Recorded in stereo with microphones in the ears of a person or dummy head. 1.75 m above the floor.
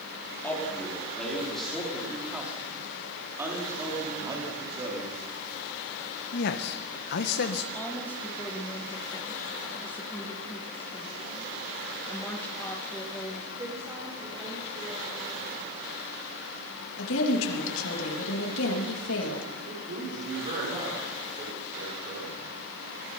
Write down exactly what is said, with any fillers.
Off-grid, they own the sort of recast, unintelligent unobserved. Yes, I said... Almost before the major effect, the Supreme Court and marched off to own criticized the own Again he tried to kill David, and again he failed.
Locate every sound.
0.4 s a man speaking: 10° left (ahead or behind), 5 m; by 5.2 s 35° right (ahead or behind), 4.5 m
6.3 s a man speaking: 55° left (ahead or behind), 1.4 m
7.7 s a woman speaking: 15° left (ahead or behind), 2 m
13.6 s a woman speaking: 20° right (ahead or behind), 7.5 m
17.0 s a woman speaking: 80° left, 3.5 m
19.7 s a man speaking: 45° right (ahead or behind), 7.5 m